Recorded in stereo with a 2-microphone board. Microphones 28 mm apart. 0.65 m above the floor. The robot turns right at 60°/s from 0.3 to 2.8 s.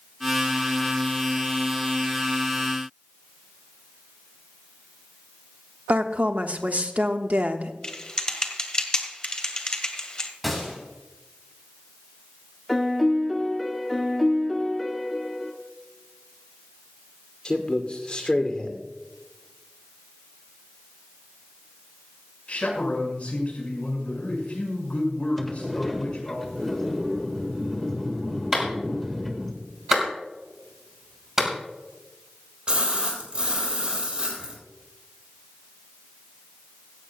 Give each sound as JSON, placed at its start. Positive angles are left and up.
{"t": 5.9, "sound": "a woman speaking", "side_deg": -55, "distance_m": 1.2}
{"t": 7.8, "sound": "typing on a keyboard", "side_deg": 25, "distance_m": 1.6}
{"t": 10.4, "sound": "a gunshot", "side_deg": 5, "distance_m": 4.5}
{"t": 12.7, "sound": "a piano", "side_deg": 10, "distance_m": 1.7}
{"t": 17.4, "sound": "a man speaking", "side_deg": 30, "distance_m": 2.0}
{"t": 22.5, "sound": "a man speaking", "side_deg": 45, "distance_m": 5.5}
{"t": 25.4, "sound": "a sliding door", "side_deg": 10, "distance_m": 1.7}
{"t": 28.5, "sound": "a clap", "side_deg": -10, "distance_m": 6.0}
{"t": 32.7, "sound": "a splash", "side_deg": -35, "distance_m": 3.5}